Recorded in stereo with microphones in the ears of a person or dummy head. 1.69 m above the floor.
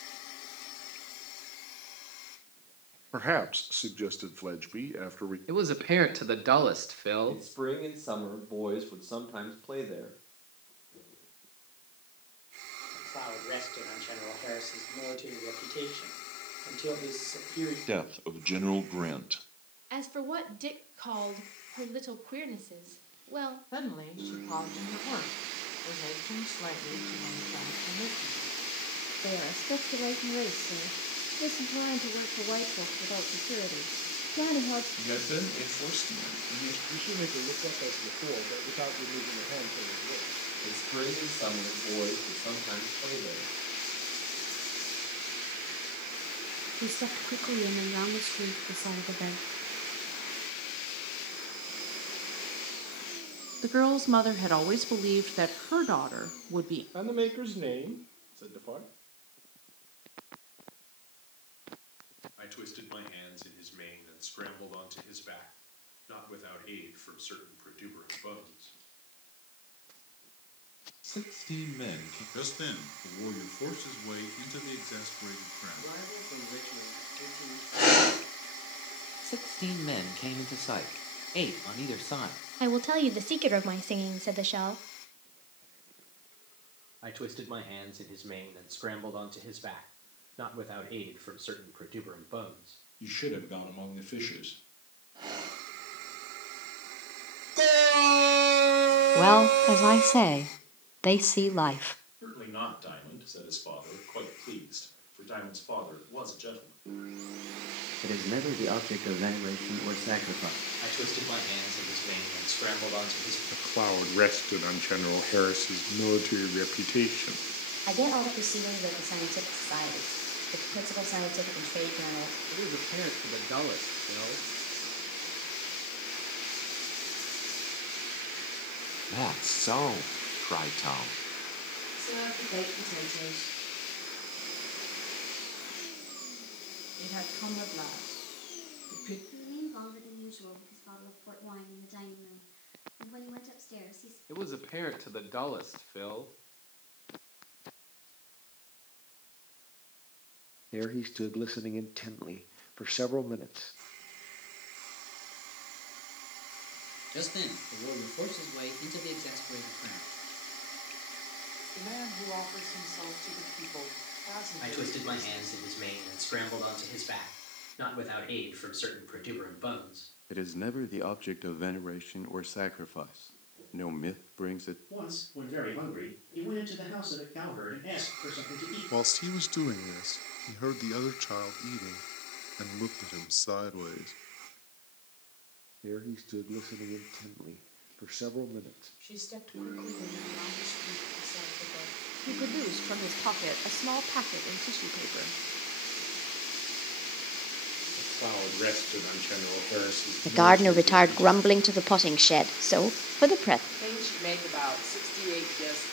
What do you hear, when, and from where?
3.1 s a man speaking: 10° right (ahead or behind), 0.9 m
5.5 s a man speaking: 60° right (ahead or behind), 1.1 m
7.3 s a man speaking: 5° right (ahead or behind), 2 m
12.9 s a man speaking: 30° left (ahead or behind), 5.5 m
17.9 s a man speaking: 5° right (ahead or behind), 1.1 m
19.9 s a woman speaking: 50° right (ahead or behind), 2 m
23.7 s a woman speaking: 20° left (ahead or behind), 2.5 m
29.2 s a woman speaking: 40° left (ahead or behind), 1.0 m
35.0 s a man speaking: 45° left (ahead or behind), 1.9 m
36.9 s a man speaking: 45° right (ahead or behind), 1.2 m
40.6 s a man speaking: 50° left (ahead or behind), 9.5 m
46.7 s a woman speaking: 60° right (ahead or behind), 1.4 m
53.6 s a woman speaking: 85° right, 0.8 m
56.9 s a man speaking: 35° right (ahead or behind), 2.5 m
62.4 s a man speaking: 80° left, 3.5 m
68.1 s a finger snap: 30° left (ahead or behind), 2.0 m
71.0 s a man speaking: 35° left (ahead or behind), 1.6 m
72.3 s a man speaking: 80° left, 1.9 m
75.8 s a man speaking: 70° left (ahead or behind), 3.5 m
77.7 s breathing: 65° left (ahead or behind), 7.5 m
79.2 s a man speaking: 30° left (ahead or behind), 1.3 m
82.6 s a woman speaking: 45° right (ahead or behind), 0.9 m
87.0 s a man speaking: 30° right (ahead or behind), 1.5 m
93.0 s a man speaking: 45° left (ahead or behind), 3 m
95.2 s breathing: 25° right (ahead or behind), 1.9 m
97.6 s a shout: 70° right (ahead or behind), 2 m
99.2 s a woman speaking: 10° left (ahead or behind), 0.7 m
102.2 s a man speaking: 65° left (ahead or behind), 7 m
108.0 s a man speaking: 45° right (ahead or behind), 1.7 m
110.8 s a man speaking: 35° left (ahead or behind), 6 m
113.5 s a man speaking: 60° left (ahead or behind), 0.7 m
117.9 s a woman speaking: 55° right (ahead or behind), 3 m
122.5 s a man speaking: 85° right, 1.1 m
129.1 s a man speaking: 25° left (ahead or behind), 1.0 m
132.0 s a woman speaking: 65° left (ahead or behind), 6 m
137.0 s a woman speaking: 75° left (ahead or behind), 2.5 m
139.3 s a woman speaking: 80° left, 3.5 m
144.3 s a man speaking: 15° left (ahead or behind), 1.3 m
150.7 s a man speaking: 5° left (ahead or behind), 0.6 m
157.1 s a man speaking: 65° left (ahead or behind), 2.5 m
161.8 s a woman speaking: 20° left (ahead or behind), 4.5 m
164.6 s a man speaking: 80° left, 4.5 m
170.3 s a man speaking: 40° left (ahead or behind), 0.6 m
174.9 s a man speaking: 50° left (ahead or behind), 4 m
178.9 s a man speaking: 80° left, 0.5 m
185.8 s a man speaking: 65° right (ahead or behind), 0.8 m
189.0 s a woman speaking: 15° left (ahead or behind), 8.5 m
192.3 s a woman speaking: 55° right (ahead or behind), 0.9 m
198.0 s a man speaking: 55° left (ahead or behind), 3 m
200.2 s a woman speaking: 5° left (ahead or behind), 0.5 m
203.7 s a woman speaking: 5° left (ahead or behind), 4.5 m